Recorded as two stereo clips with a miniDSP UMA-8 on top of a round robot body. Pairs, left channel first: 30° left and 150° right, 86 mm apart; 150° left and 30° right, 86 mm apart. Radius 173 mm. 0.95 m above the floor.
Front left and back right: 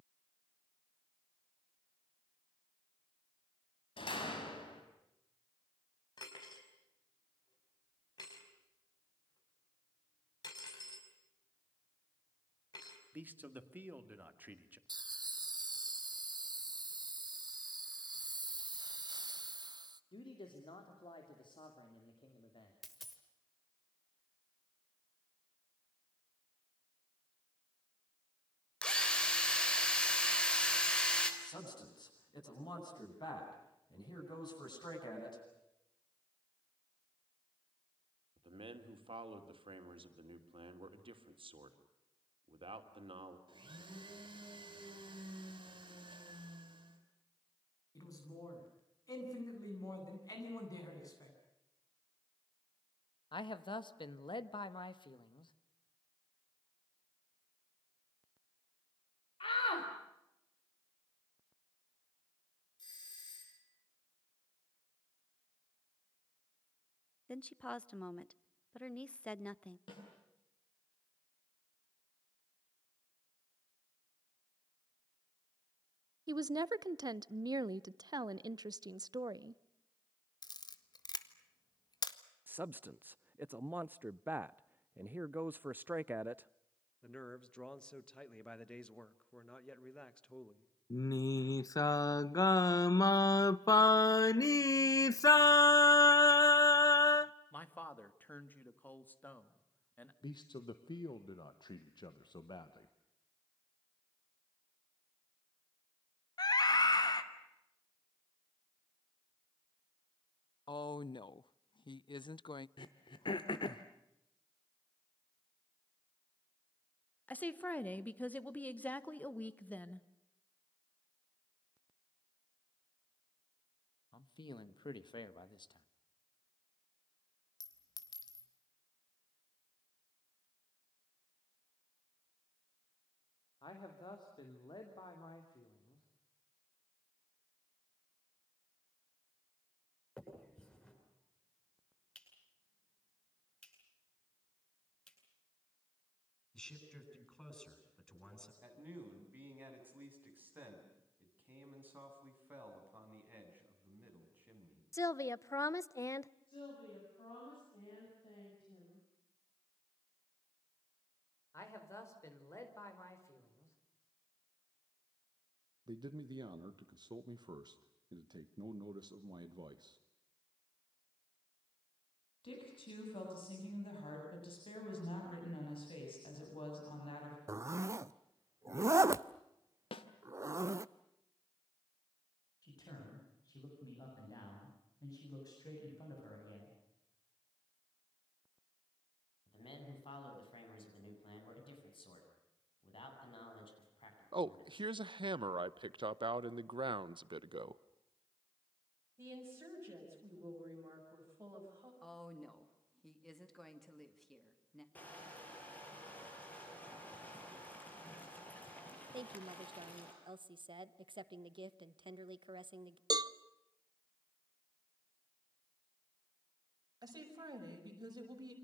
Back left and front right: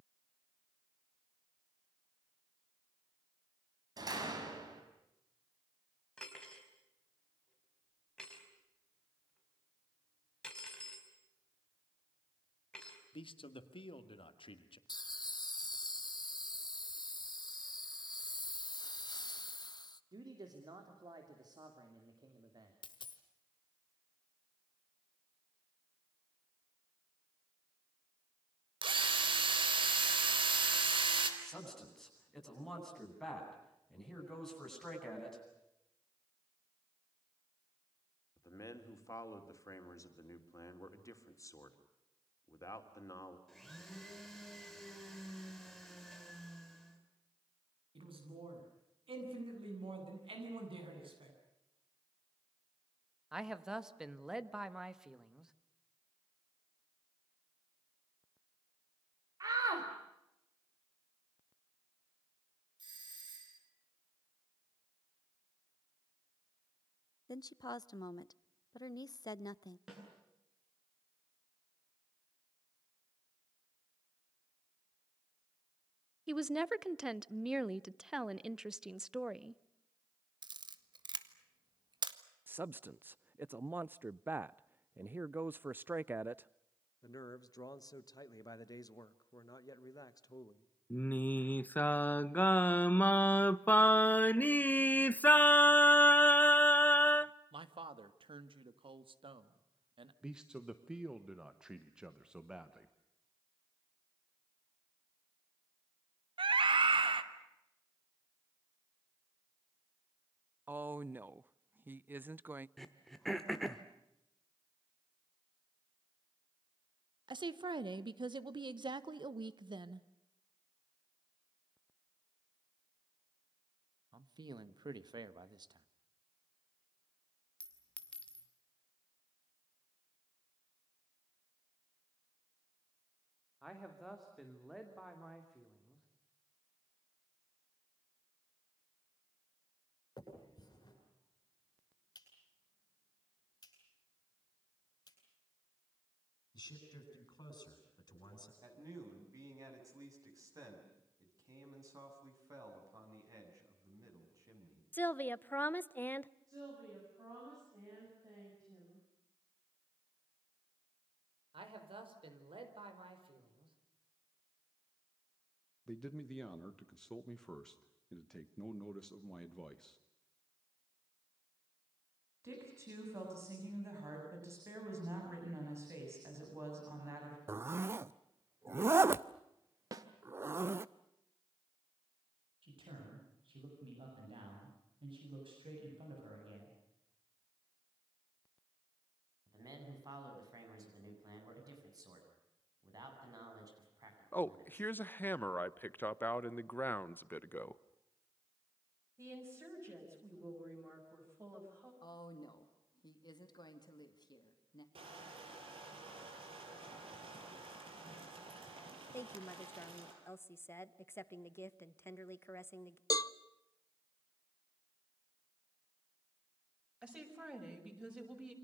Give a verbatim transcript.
Beasts of the field do not treat each other. Duty does not apply to the sovereign in the Kingdom of End. Substance. It's a monster bat, and here goes for a strike at it. The men who followed the framers of the new plan were a different sort, without the knowledge. It was more, infinitely more than anyone dared expect. I have thus been led by my feelings. Ah! Then she paused a moment, but her niece said nothing. He was never content merely to tell an interesting story. Substance. It's a monster bat, and here goes for a strike at it. The nerves, drawn so tightly by the day's work, were not yet relaxed wholly. Ni sa ga ma pa ni sa. My father turns you to cold stone, and beasts of the field do not treat each other so badly. Oh no, he isn't going. I say Friday because it will be exactly a week then. I'm feeling pretty fair by this time. I have thus been led by my feelings. The ship drifted closer, but to one side. At noon, being at its least extent, it came and softly fell upon the edge of the middle chimney. Sylvia promised and... Sylvia promised and thanked him. I have thus been led by my feelings. They did me the honor to consult me first, and to take no notice of my advice. Dick, too, felt a sinking in the heart, but despair was not written on his face as it was on that of... She turned, she looked me up and down, and she looked straight in front of her again. The men who followed the framers of the new plan were a different sort, without the knowledge of practical... Oh, methods. Here's a hammer I picked up out in the grounds a bit ago. The insurgents, we will remark, were full of hope. Oh no, he isn't going to live here. No. Thank you, Mother Darling, Elsie said, accepting the gift and tenderly caressing the gift. I say Friday because it will be...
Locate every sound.
4.0 s a door slam: 15° left, 5.5 m
6.2 s cutlery clinking: 70° left, 5 m
13.1 s a man speaking: 140° left, 2 m
14.9 s laughter: straight behind, 1.6 m
20.1 s a man speaking: 10° left, 3.5 m
22.8 s a dropped coin: 120° left, 1.0 m
28.8 s a drill: 50° right, 3.5 m
31.4 s a man speaking: 65° left, 10 m
38.4 s a man speaking: 155° right, 3 m
43.5 s a blender: 120° right, 6 m
48.0 s a man speaking: 20° right, 8.5 m
53.3 s a man speaking: 55° left, 1.6 m
59.4 s a shout: 15° left, 3 m
62.8 s a doorbell: 5° right, 9 m
67.3 s a woman speaking: 105° left, 0.6 m
69.9 s a snare drum: 55° left, 10 m
76.3 s a woman speaking: 115° right, 0.7 m
80.4 s a camera shutter: 5° right, 1.9 m
82.5 s a man speaking: 90° right, 0.5 m
87.0 s a man speaking: 110° left, 1.6 m
90.9 s singing: 80° left, 0.6 m
97.5 s a man speaking: 40° right, 1.8 m
100.2 s a man speaking: 50° left, 1.5 m
106.4 s a scream: 10° right, 2.5 m
110.7 s a woman speaking: 35° left, 0.6 m
112.8 s throat clearing: 60° left, 0.9 m
117.3 s a woman speaking: 40° right, 1.5 m
124.1 s a man speaking: 5° left, 1.5 m
127.6 s a clink: 75° left, 2.5 m
133.6 s a man speaking: 60° left, 3 m
140.2 s a finger snap: 105° left, 10 m
146.5 s a man speaking: 110° left, 9.5 m
148.6 s a man speaking: 80° right, 7 m
154.9 s a woman speaking: 80° left, 0.8 m
156.5 s a woman speaking: 20° left, 9.5 m
161.5 s a man speaking: 25° right, 5 m
165.9 s a man speaking: 125° right, 1.6 m
172.4 s a woman speaking: 30° left, 7.5 m
177.5 s a zipper: 95° right, 0.5 m
179.9 s a snare drum: 20° left, 1.5 m
182.6 s a man speaking: 15° right, 8.5 m
189.5 s a man speaking: 15° left, 8.5 m
194.3 s a man speaking: 145° right, 1.0 m
199.2 s a woman speaking: 90° right, 7 m
202.0 s a woman speaking: 115° left, 2.5 m
204.9 s crushing: 40° right, 5 m
209.1 s a woman speaking: 150° right, 1.5 m
213.1 s a cowbell: 175° right, 1.0 m
217.0 s a woman speaking: 105° right, 7 m